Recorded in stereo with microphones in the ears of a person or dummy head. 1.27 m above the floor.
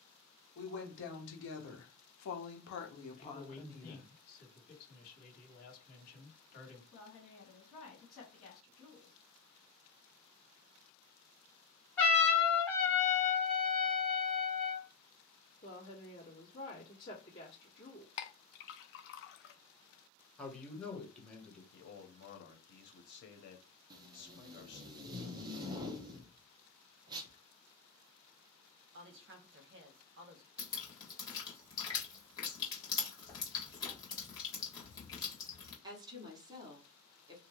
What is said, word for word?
We went down together, falling partly upon Anita. Thing, said the Vixenish lady last mentioned, darting. Well, Henrietta was right, except the gastric jewels. Well, Henrietta was right, except the gastric jewels. How do you know it? Demanded of the old monarchies would say that despite our sleep. All these trumpets are his. All those. As to myself, if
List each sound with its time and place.
0.6 s a woman speaking: 60° left (ahead or behind), 1.7 m; by 4.1 s centre (ahead or behind), 0.9 m
3.2 s a man speaking: 50° left (ahead or behind), 1.8 m
6.9 s a woman speaking: 15° left (ahead or behind), 1.4 m
12.0 s a trumpet: 10° left (ahead or behind), 0.8 m
15.6 s a woman speaking: 50° left (ahead or behind), 1.5 m
18.2 s a clink: 60° left (ahead or behind), 0.5 m
20.4 s a man speaking: 5° left (ahead or behind), 1.1 m
21.7 s a man speaking: 60° left (ahead or behind), 0.9 m
23.9 s tape being pulled: 25° right (ahead or behind), 0.6 m
28.9 s a woman speaking: 55° right (ahead or behind), 0.6 m
30.6 s dripping: 20° left (ahead or behind), 1.5 m
35.8 s a woman speaking: 20° right (ahead or behind), 0.8 m